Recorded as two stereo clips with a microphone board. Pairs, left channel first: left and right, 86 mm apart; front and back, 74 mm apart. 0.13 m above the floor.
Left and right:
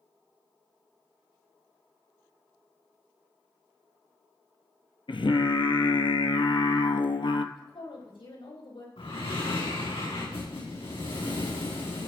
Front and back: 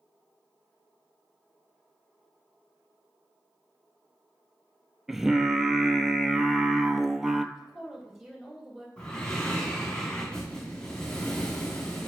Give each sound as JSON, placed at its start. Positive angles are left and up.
{"t": 5.1, "sound": "singing", "azimuth_deg": 95, "distance_m": 0.8}
{"t": 7.5, "sound": "a woman speaking", "azimuth_deg": 95, "distance_m": 4.5}
{"t": 9.0, "sound": "breathing", "azimuth_deg": 75, "distance_m": 4.5}